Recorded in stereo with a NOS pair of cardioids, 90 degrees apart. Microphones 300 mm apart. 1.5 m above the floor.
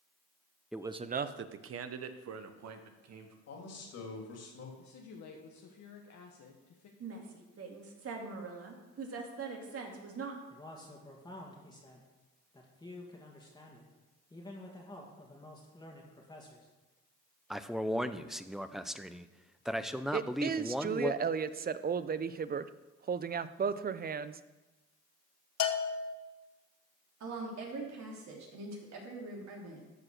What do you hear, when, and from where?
0.7 s a man speaking: straight ahead, 0.5 m; by 3.4 s 65° right, 1.9 m
3.5 s a man speaking: 55° left, 3.5 m
4.8 s a woman speaking: 70° left, 1.4 m
7.0 s a woman speaking: 50° right, 2.5 m
10.5 s a man speaking: 15° left, 2 m
17.5 s a man speaking: straight ahead, 0.7 m
20.1 s a woman speaking: 30° right, 0.6 m
25.6 s a bell: 60° left, 1.1 m
27.2 s a woman speaking: 65° right, 3 m